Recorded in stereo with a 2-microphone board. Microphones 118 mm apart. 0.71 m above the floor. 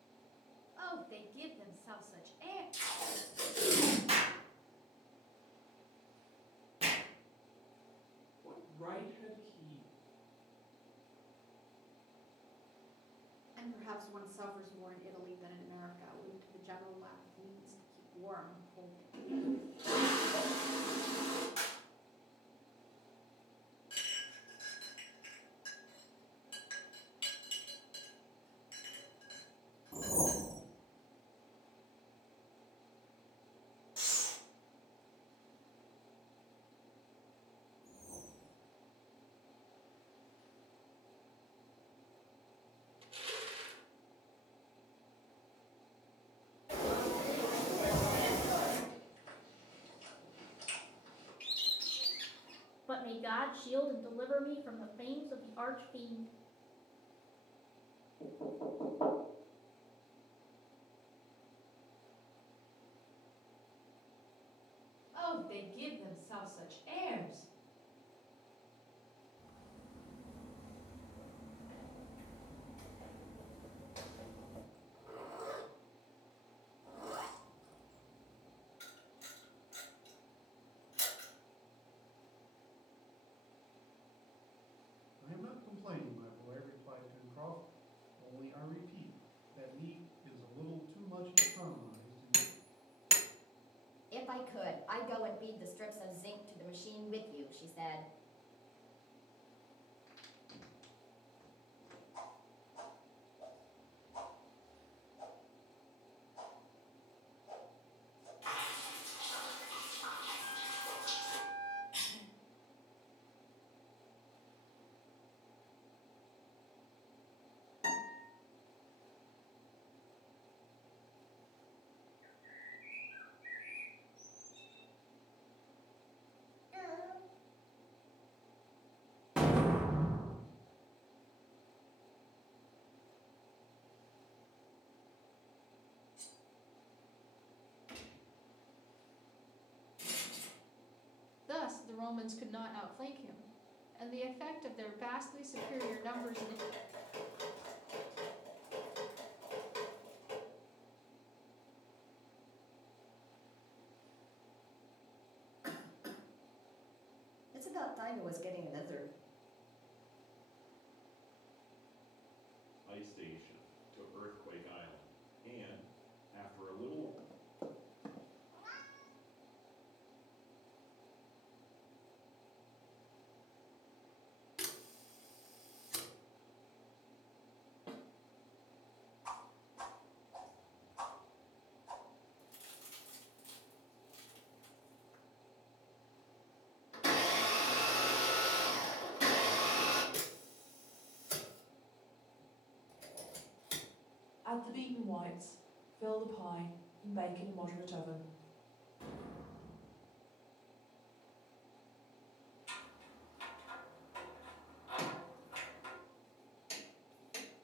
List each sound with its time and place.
0.8 s a woman speaking: 20° right (ahead or behind), 0.5 m
2.7 s tape being pulled: 80° left, 1.2 m
4.1 s an explosion: 55° right (ahead or behind), 0.5 m
8.4 s a woman speaking: 35° left (ahead or behind), 1.0 m
13.6 s a woman speaking: 25° right (ahead or behind), 0.7 m
19.1 s a toilet flushing: 45° left (ahead or behind), 1.6 m
21.6 s a clap: 65° left (ahead or behind), 1.6 m
23.9 s a clink: 45° left (ahead or behind), 0.9 m
29.9 s a whoosh: 25° right (ahead or behind), 0.5 m
34.0 s breathing: 40° left (ahead or behind), 0.7 m
37.8 s a whoosh: 70° left (ahead or behind), 1.8 m
43.0 s crushing: 50° right (ahead or behind), 0.5 m
46.7 s frying: 75° left (ahead or behind), 2 m
48.9 s chewing: 70° left (ahead or behind), 1.5 m
51.4 s a bird: 10° left (ahead or behind), 0.8 m
52.9 s a woman speaking: 15° left (ahead or behind), 0.7 m
58.2 s knocking: 55° left (ahead or behind), 1.3 m
65.1 s a woman speaking: 60° left (ahead or behind), 1.5 m
69.4 s footsteps: 30° left (ahead or behind), 1.0 m; by 74.6 s 65° left (ahead or behind), 3 m
74.7 s a zipper: 25° right (ahead or behind), 0.8 m
78.8 s a camera shutter: 65° left (ahead or behind), 1.4 m
85.2 s a man speaking: 45° right (ahead or behind), 0.8 m
91.4 s hammering: 60° right (ahead or behind), 0.6 m
94.1 s a woman speaking: 15° left (ahead or behind), 0.8 m
100.1 s a crack: 30° left (ahead or behind), 1.3 m
102.1 s a whoosh: 75° left (ahead or behind), 1.8 m
108.4 s dripping: 55° left (ahead or behind), 1.2 m
110.4 s a flute: 45° left (ahead or behind), 1.4 m
111.9 s a cough: 75° left (ahead or behind), 2 m
117.8 s a guitar: 80° left, 1.6 m
122.2 s a bird: 55° left (ahead or behind), 1.4 m
126.7 s a child speaking: 15° right (ahead or behind), 1.0 m
129.4 s an explosion: 5° right (ahead or behind), 0.7 m
136.2 s cutlery clinking: 80° left, 1.6 m
137.9 s a gunshot: 10° right (ahead or behind), 1.1 m
140.0 s a rattle: 65° left (ahead or behind), 1.6 m
141.5 s a woman speaking: 5° right (ahead or behind), 0.6 m
145.6 s dripping: 70° left (ahead or behind), 1.8 m
155.6 s a cough: 25° right (ahead or behind), 0.8 m
157.5 s a woman speaking: 30° right (ahead or behind), 0.7 m
162.8 s a man speaking: 65° left (ahead or behind), 2.0 m
167.2 s running footsteps: 10° right (ahead or behind), 0.9 m; by 168.3 s 50° left (ahead or behind), 1.0 m
168.5 s a cat meowing: 65° left (ahead or behind), 1.0 m
174.6 s a camera shutter: 5° right (ahead or behind), 0.7 m
177.9 s a snare drum: 45° right (ahead or behind), 0.5 m
179.2 s a whoosh: 10° right (ahead or behind), 1.3 m
182.4 s a crack: 70° left (ahead or behind), 1.7 m
186.9 s a blender: 70° left (ahead or behind), 1.4 m
190.1 s a camera shutter: 55° left (ahead or behind), 1.8 m
194.4 s a woman speaking: 50° left (ahead or behind), 1.9 m
199.0 s an explosion: 60° left (ahead or behind), 2 m
202.7 s scissors: 75° left (ahead or behind), 1.3 m
205.0 s chopping: 55° left (ahead or behind), 1.5 m